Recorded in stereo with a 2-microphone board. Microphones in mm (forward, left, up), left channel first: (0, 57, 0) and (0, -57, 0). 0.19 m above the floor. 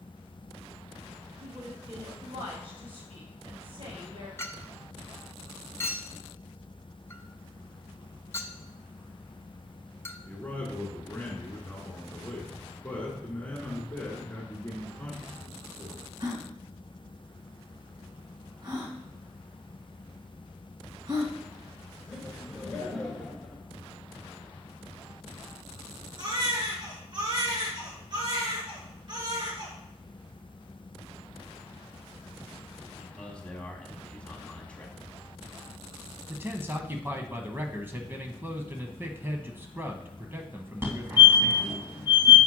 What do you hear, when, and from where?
1.4 s a woman speaking: 50° right (ahead or behind), 5 m
4.4 s a clink: 25° left (ahead or behind), 0.8 m
10.2 s a man speaking: 15° left (ahead or behind), 2 m
16.2 s a gasp: 40° right (ahead or behind), 2.0 m
22.1 s laughter: centre (ahead or behind), 4.5 m
26.2 s a baby crying: 45° right (ahead or behind), 2 m
33.0 s a man speaking: 10° left (ahead or behind), 1.5 m
36.3 s a man speaking: 20° right (ahead or behind), 1.0 m
40.8 s a fire alarm: 20° right (ahead or behind), 2 m